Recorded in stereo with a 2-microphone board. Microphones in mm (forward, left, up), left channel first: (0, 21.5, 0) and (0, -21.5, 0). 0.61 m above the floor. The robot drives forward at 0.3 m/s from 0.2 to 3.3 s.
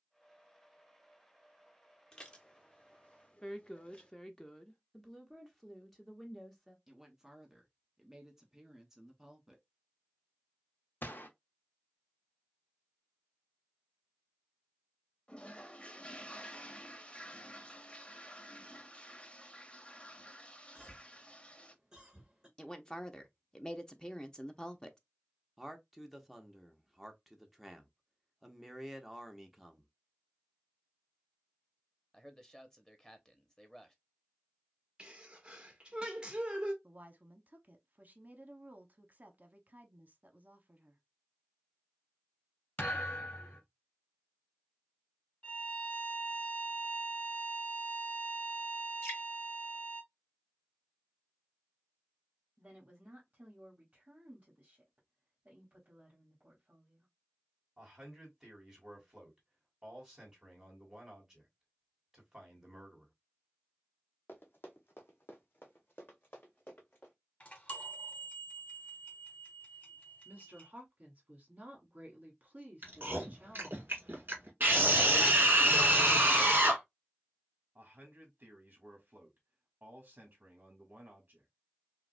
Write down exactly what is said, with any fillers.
Very good, very good. The bluebird flew to the windowsill. It went farther. It made its appearance in the pulpit. It went farther. It made its appearance in the pulpit. Hark to the thunder, hark to the tramp. A myriad army come. I heard the shouts of their captains. They rushed. The wise woman took it, for she made it a rule to accept every kindness that was offered her. Then it was not till your return to the ship that you put the letter in the portfolio. A hundred theories were afloat, all centering on the one object, to find the murderer. Mister Hopkins was not greatly pleased with his challenge. A hundred theories were afloat, all centering on the one object,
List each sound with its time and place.
2.1 s dishes clattering: 20° left (ahead or behind), 0.8 m; by 4.1 s 30° left (ahead or behind), 0.6 m
3.4 s a woman speaking: 20° left (ahead or behind), 0.6 m
4.9 s a woman speaking: 10° left (ahead or behind), 0.9 m
6.9 s a woman speaking: 10° right (ahead or behind), 1.0 m
11.0 s a gunshot: 55° left (ahead or behind), 0.6 m
15.3 s a toilet flushing: 30° left (ahead or behind), 0.5 m
20.8 s a cough: 15° right (ahead or behind), 1.0 m
22.6 s a woman speaking: 20° left (ahead or behind), 0.5 m
25.6 s a man speaking: 5° left (ahead or behind), 0.7 m
32.1 s a man speaking: 15° left (ahead or behind), 0.8 m
35.0 s a sneeze: 20° right (ahead or behind), 1.1 m
36.8 s a woman speaking: 40° right (ahead or behind), 0.7 m
42.8 s a thud: 55° left (ahead or behind), 1.6 m
45.4 s a violin: 30° left (ahead or behind), 0.6 m
49.0 s dripping: 70° left (ahead or behind), 1.7 m
52.6 s a woman speaking: 35° right (ahead or behind), 1.5 m
57.8 s a man speaking: 10° right (ahead or behind), 1.9 m
64.3 s running footsteps: 60° left (ahead or behind), 1.2 m; by 67.1 s 50° left (ahead or behind), 2 m
67.4 s a chime: 35° left (ahead or behind), 1.3 m
70.2 s a woman speaking: 35° right (ahead or behind), 1.5 m
72.8 s chewing: 55° right (ahead or behind), 1.8 m
74.6 s a scream: 45° right (ahead or behind), 1.9 m
77.8 s a man speaking: 40° right (ahead or behind), 1.4 m